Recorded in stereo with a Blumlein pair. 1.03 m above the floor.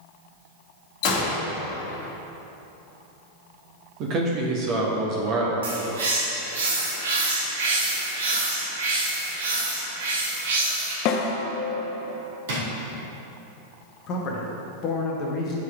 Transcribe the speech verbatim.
The country is uh, was wild. Property, born of the reason.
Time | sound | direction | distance
1.0 | a gunshot | 45° left | 1.4 m
4.0 | a man speaking | 40° right | 1.0 m
5.6 | a bird | 65° right | 1.3 m
11.1 | a snare drum | 40° left | 0.6 m
12.5 | a drawer | 55° right | 1.7 m
14.1 | a man speaking | 30° left | 0.9 m